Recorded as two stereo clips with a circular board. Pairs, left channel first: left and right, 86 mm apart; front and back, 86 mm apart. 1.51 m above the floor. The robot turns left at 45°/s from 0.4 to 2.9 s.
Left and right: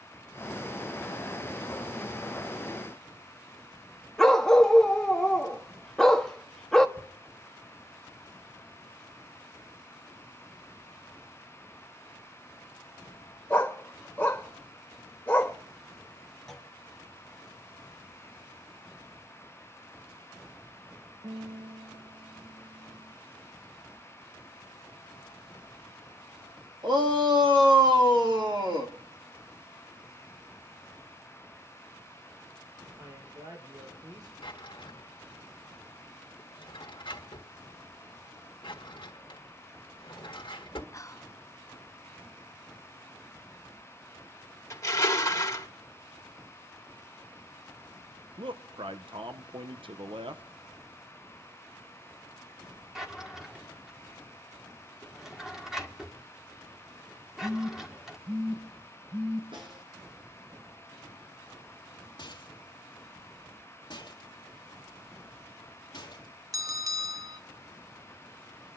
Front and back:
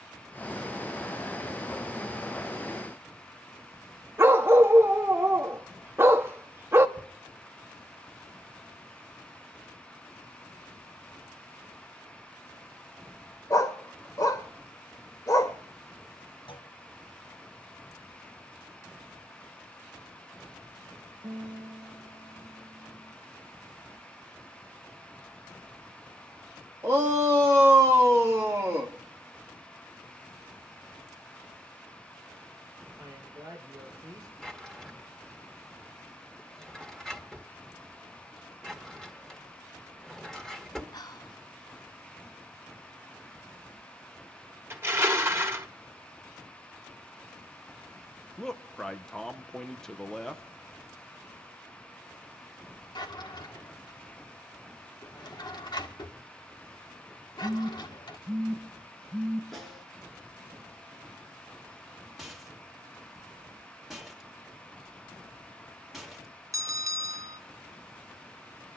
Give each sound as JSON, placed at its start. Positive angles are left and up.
{"t": 4.2, "sound": "a dog barking", "azimuth_deg": 170, "distance_m": 1.0}
{"t": 7.0, "sound": "a thud", "azimuth_deg": 130, "distance_m": 1.3}
{"t": 13.5, "sound": "a dog barking", "azimuth_deg": 25, "distance_m": 1.7}
{"t": 16.5, "sound": "a clunk", "azimuth_deg": 5, "distance_m": 1.0}
{"t": 21.2, "sound": "a guitar", "azimuth_deg": -130, "distance_m": 1.3}
{"t": 26.8, "sound": "a shout", "azimuth_deg": -120, "distance_m": 3.5}
{"t": 33.0, "sound": "a woman speaking", "azimuth_deg": -135, "distance_m": 6.0}
{"t": 34.4, "sound": "a drawer", "azimuth_deg": 85, "distance_m": 1.6}
{"t": 40.9, "sound": "whispering", "azimuth_deg": 40, "distance_m": 0.9}
{"t": 44.7, "sound": "crushing", "azimuth_deg": 125, "distance_m": 1.6}
{"t": 48.4, "sound": "a man speaking", "azimuth_deg": -85, "distance_m": 0.9}
{"t": 53.0, "sound": "a drawer", "azimuth_deg": -5, "distance_m": 1.7}
{"t": 57.4, "sound": "a phone buzzing", "azimuth_deg": -100, "distance_m": 4.5}
{"t": 59.5, "sound": "a snare drum", "azimuth_deg": -90, "distance_m": 4.5}
{"t": 62.2, "sound": "a rattle", "azimuth_deg": 95, "distance_m": 1.5}
{"t": 66.5, "sound": "a bell", "azimuth_deg": -135, "distance_m": 0.6}